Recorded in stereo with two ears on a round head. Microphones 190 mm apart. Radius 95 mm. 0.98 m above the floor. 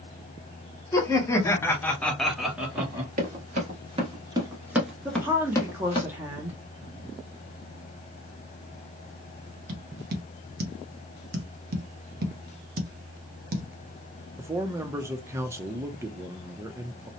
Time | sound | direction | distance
0.9 | laughter | 15° left (ahead or behind) | 0.9 m
2.8 | running footsteps | 40° right (ahead or behind) | 1.4 m
5.0 | a woman speaking | 10° right (ahead or behind) | 0.6 m
9.7 | tapping | 45° right (ahead or behind) | 0.7 m
14.4 | a man speaking | 15° right (ahead or behind) | 0.5 m